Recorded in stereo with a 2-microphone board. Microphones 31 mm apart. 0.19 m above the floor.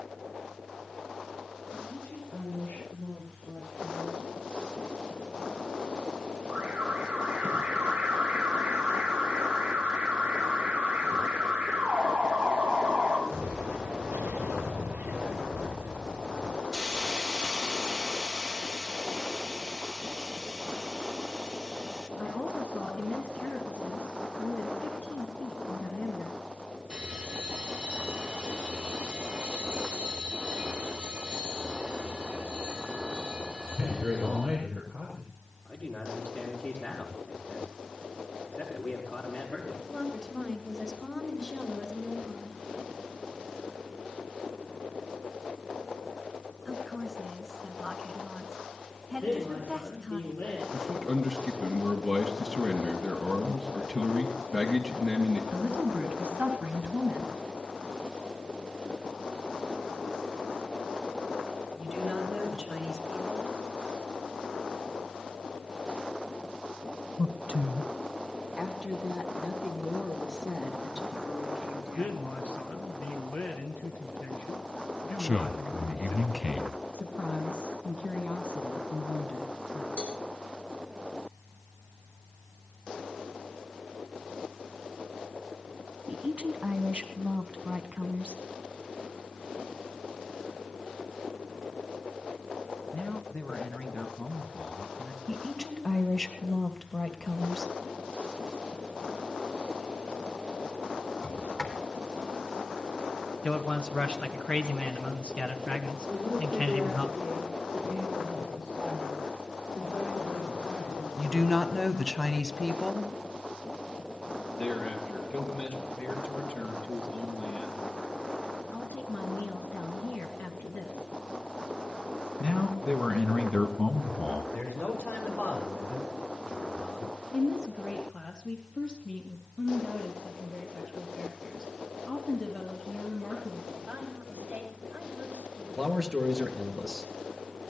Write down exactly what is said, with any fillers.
All night with her coffee. I do not understand the case now. Except that we have caught a man hurting. Robert Smythe was as calm and shallow as a mill pond. Of course it is, said Blockhead Hans. Heaven is the best kind. The foot under Skippon were obliged to surrender their arms, artillery, baggage, and ammunition. The little brute was suffering torment. You do not know the Chinese people? After that, nothing more was said until the girl came down. My son, being led into temptation. So, when the evening came, surprise and curiosity and wonder. The ancient Irish loved bright colors. Now they were entering their own fall. The ancient Irish loved bright colors. Joe at once rushed like a crazy man among the scattered fragments, and Kennedy would help. You do not know the Chinese people? Thereafter, Gilgamesh prepared to return to his own land. I'll take my meals down here after this. Now they were entering their own hall. There is no time to bother with it. In this great class, we first meet with undoubted secondary sexual characters, often developed in a remarkable way. Flower stories are endless.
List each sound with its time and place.
1.7 s a woman speaking: 70° left (ahead or behind), 7 m; by 4.3 s 80° left, 9.5 m
6.5 s an alarm: 35° right (ahead or behind), 7.5 m
13.3 s an explosion: 75° right (ahead or behind), 3 m
16.7 s a hiss: 25° left (ahead or behind), 1.9 m
22.2 s a woman speaking: 60° left (ahead or behind), 3 m
26.9 s a bell: 25° right (ahead or behind), 6.5 m
33.8 s a man speaking: 30° right (ahead or behind), 5.5 m
35.6 s a man speaking: 45° left (ahead or behind), 6 m
39.9 s a woman speaking: 30° left (ahead or behind), 4.5 m
46.6 s a woman speaking: 5° right (ahead or behind), 2 m
49.2 s a man speaking: 60° left (ahead or behind), 5 m
50.7 s a man speaking: 15° left (ahead or behind), 2 m
55.5 s a woman speaking: 50° right (ahead or behind), 2.5 m
61.8 s a woman speaking: 10° right (ahead or behind), 6.5 m
67.2 s a man speaking: 35° right (ahead or behind), 1.3 m
68.6 s a woman speaking: 20° right (ahead or behind), 3 m
72.0 s a man speaking: 60° left (ahead or behind), 2.5 m
75.2 s a man speaking: 10° right (ahead or behind), 1.0 m
76.9 s a woman speaking: 45° left (ahead or behind), 1.9 m
80.0 s a cowbell: 40° left (ahead or behind), 7.5 m
86.1 s a woman speaking: 40° right (ahead or behind), 1.5 m
92.9 s a man speaking: 45° left (ahead or behind), 1.8 m
95.3 s a woman speaking: 15° left (ahead or behind), 3 m
101.2 s a sliding door: 30° left (ahead or behind), 3.5 m
103.4 s a man speaking: 30° left (ahead or behind), 2 m
106.1 s a woman speaking: 15° left (ahead or behind), 6 m
111.2 s a woman speaking: 5° left (ahead or behind), 1.0 m
114.5 s a man speaking: 45° left (ahead or behind), 3 m
118.7 s a woman speaking: 60° left (ahead or behind), 2.5 m
122.4 s a man speaking: 40° left (ahead or behind), 1.9 m
124.5 s a man speaking: 80° left, 8 m
127.3 s a woman speaking: 30° left (ahead or behind), 4 m
133.7 s a woman speaking: 45° right (ahead or behind), 8 m
135.8 s a man speaking: 5° right (ahead or behind), 3 m